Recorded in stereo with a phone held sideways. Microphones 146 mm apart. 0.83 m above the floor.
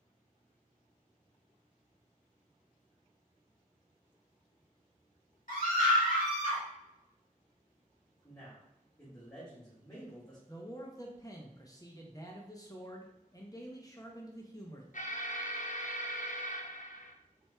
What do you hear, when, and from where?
5.5 s a scream: 70° left (ahead or behind), 2.5 m; by 6.6 s 60° left (ahead or behind), 1.8 m
8.2 s a man speaking: 25° left (ahead or behind), 1.8 m
10.5 s a man speaking: 25° left (ahead or behind), 0.6 m
14.9 s an alarm: 60° left (ahead or behind), 0.6 m